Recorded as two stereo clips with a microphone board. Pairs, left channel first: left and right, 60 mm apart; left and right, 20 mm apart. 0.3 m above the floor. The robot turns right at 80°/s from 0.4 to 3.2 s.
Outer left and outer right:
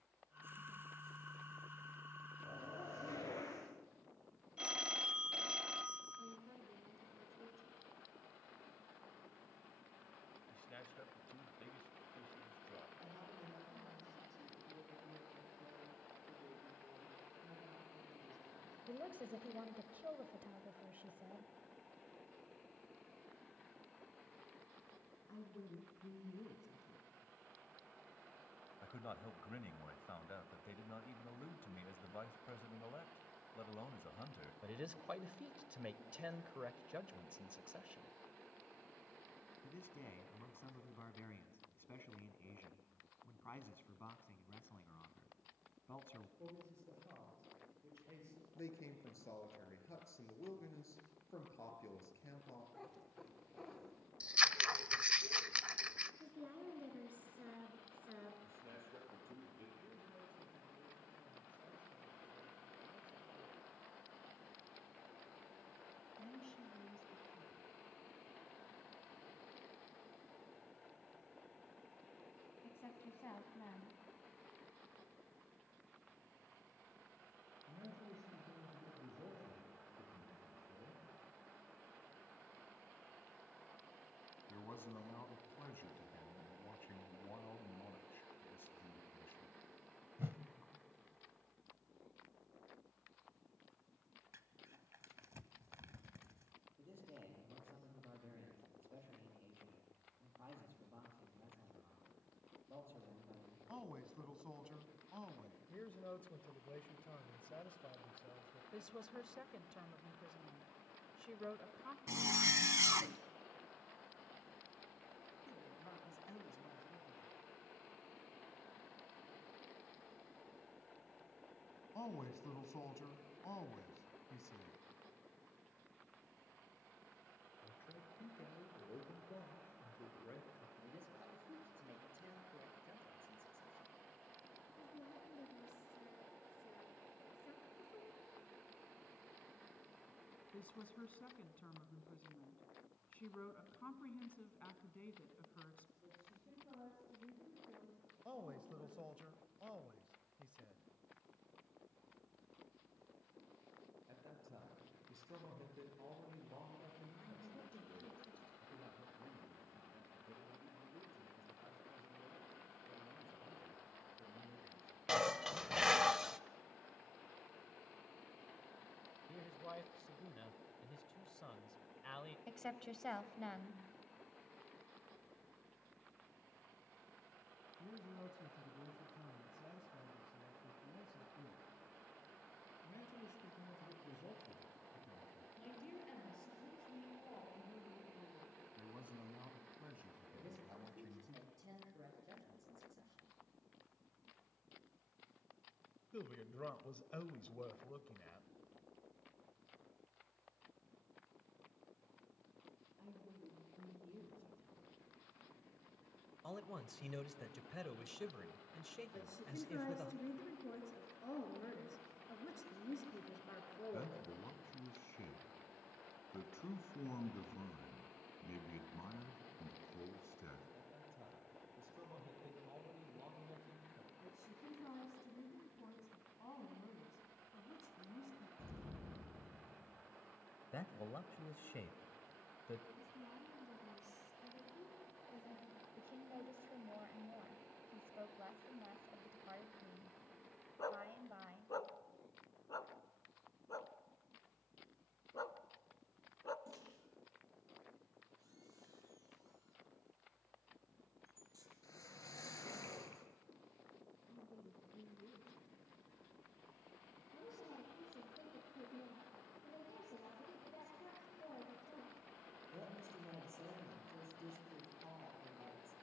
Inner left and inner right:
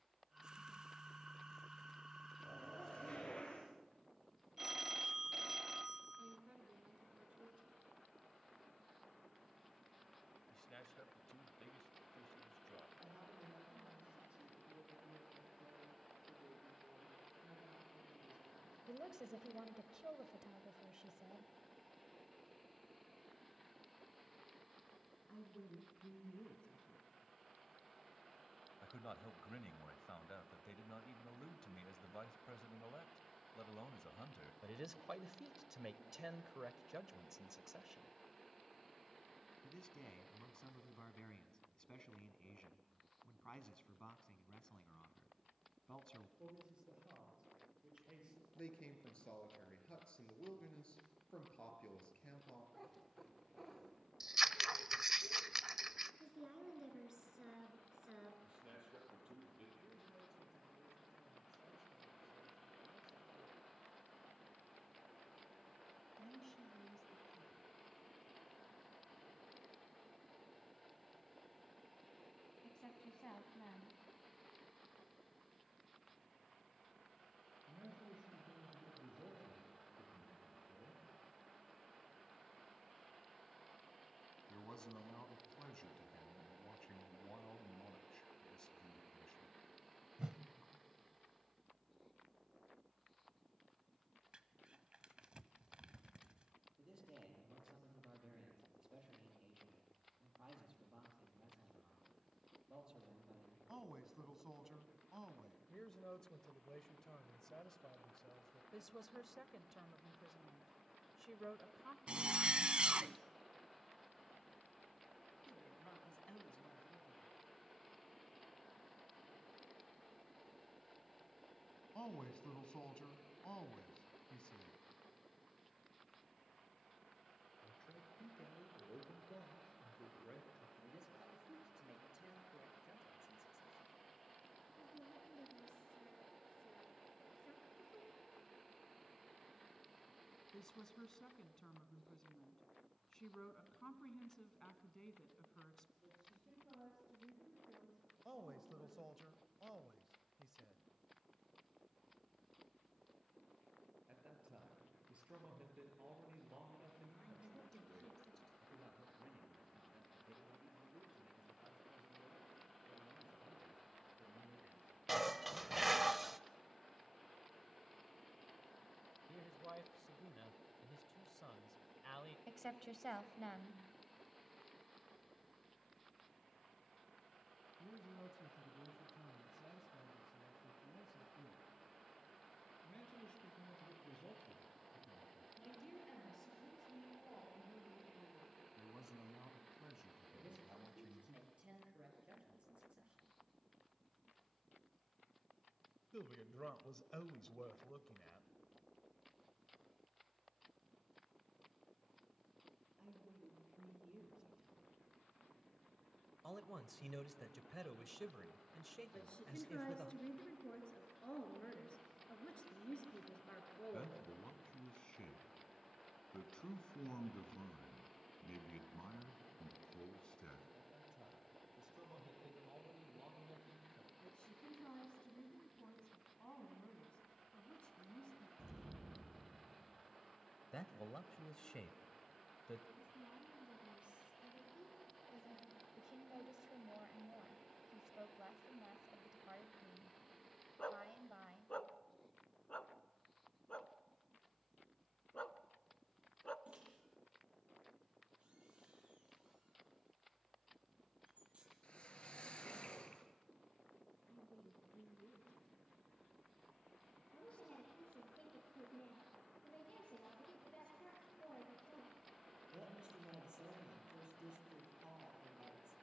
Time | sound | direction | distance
2.4 | a zipper | 55° left | 9 m
4.6 | a phone ringing | 15° right (ahead or behind) | 0.6 m
6.2 | a woman speaking | 70° right (ahead or behind) | 3.5 m
10.5 | a man speaking | 25° left (ahead or behind) | 1.6 m
13.0 | a woman speaking | 70° right (ahead or behind) | 9.5 m
18.9 | a woman speaking | 30° right (ahead or behind) | 1.2 m
25.3 | a woman speaking | 55° left (ahead or behind) | 3.5 m
28.8 | a man speaking | 35° left (ahead or behind) | 1.3 m
34.6 | a man speaking | 20° right (ahead or behind) | 0.9 m
39.6 | a man speaking | 40° left (ahead or behind) | 2.5 m
46.4 | a man speaking | 50° right (ahead or behind) | 8.5 m
48.5 | a man speaking | 55° left (ahead or behind) | 5 m
52.7 | a cat meowing | centre (ahead or behind) | 4.5 m
54.2 | scissors | 20° right (ahead or behind) | 1.0 m
56.2 | a woman speaking | 30° right (ahead or behind) | 3.5 m
58.4 | a man speaking | 50° right (ahead or behind) | 8.5 m
59.8 | a man speaking | 25° right (ahead or behind) | 6 m
66.2 | a woman speaking | 15° left (ahead or behind) | 2.5 m
72.6 | a woman speaking | 45° left (ahead or behind) | 2.0 m
77.7 | a man speaking | 65° right (ahead or behind) | 6 m
84.5 | a man speaking | 35° left (ahead or behind) | 2.5 m
90.2 | a whoosh | 40° right (ahead or behind) | 0.8 m
94.3 | crumpling | 55° right (ahead or behind) | 1.2 m
96.8 | a man speaking | 40° right (ahead or behind) | 10 m
103.7 | a man speaking | 15° right (ahead or behind) | 2.5 m
105.7 | a man speaking | 25° left (ahead or behind) | 1.5 m
108.7 | a woman speaking | 15° right (ahead or behind) | 0.9 m
112.1 | a zipper | 60° right (ahead or behind) | 0.6 m
115.5 | a man speaking | 60° left (ahead or behind) | 2.5 m
122.0 | a man speaking | 60° left (ahead or behind) | 2 m
127.6 | a man speaking | 35° left (ahead or behind) | 4 m
130.8 | a man speaking | 35° right (ahead or behind) | 5 m
134.8 | a woman speaking | 50° left (ahead or behind) | 4.5 m
140.5 | a woman speaking | 30° left (ahead or behind) | 2.5 m
146.0 | a woman speaking | 45° right (ahead or behind) | 8 m
148.2 | a man speaking | 20° right (ahead or behind) | 1.1 m
154.1 | a man speaking | 70° right (ahead or behind) | 6.5 m
157.1 | a woman speaking | 20° left (ahead or behind) | 6 m
158.6 | a man speaking | 55° right (ahead or behind) | 5 m
165.1 | dishes clattering | 10° right (ahead or behind) | 0.8 m
169.3 | a man speaking | 15° left (ahead or behind) | 1.0 m
172.5 | a woman speaking | 10° left (ahead or behind) | 1.5 m
177.8 | a man speaking | 10° right (ahead or behind) | 2.0 m
182.8 | a man speaking | 50° left (ahead or behind) | 4.5 m
185.6 | a woman speaking | 10° left (ahead or behind) | 7.5 m
188.8 | a man speaking | 25° right (ahead or behind) | 1.7 m
190.3 | a man speaking | 75° right (ahead or behind) | 7 m
196.1 | a man speaking | 25° left (ahead or behind) | 1.1 m
203.0 | a woman speaking | 40° right (ahead or behind) | 7 m
206.4 | a man speaking | 5° right (ahead or behind) | 1.5 m
209.1 | a woman speaking | 60° left (ahead or behind) | 5 m
213.9 | a man speaking | 50° left (ahead or behind) | 2.5 m
220.8 | a man speaking | 40° right (ahead or behind) | 7.5 m
224.2 | a woman speaking | 60° left (ahead or behind) | 3 m
228.6 | an explosion | 40° right (ahead or behind) | 5 m
230.7 | a man speaking | 35° left (ahead or behind) | 1.1 m
233.0 | a woman speaking | 65° right (ahead or behind) | 3 m
234.4 | a woman speaking | 25° left (ahead or behind) | 7 m
236.0 | a woman speaking | 40° right (ahead or behind) | 1.5 m
240.8 | a dog barking | 85° left | 0.9 m
246.7 | a microwave | 85° right | 9.5 m
251.8 | a whoosh | 70° left (ahead or behind) | 4 m
254.3 | a woman speaking | 60° left (ahead or behind) | 5.5 m
257.3 | a woman speaking | 80° left | 8 m
262.7 | a woman speaking | 50° right (ahead or behind) | 7 m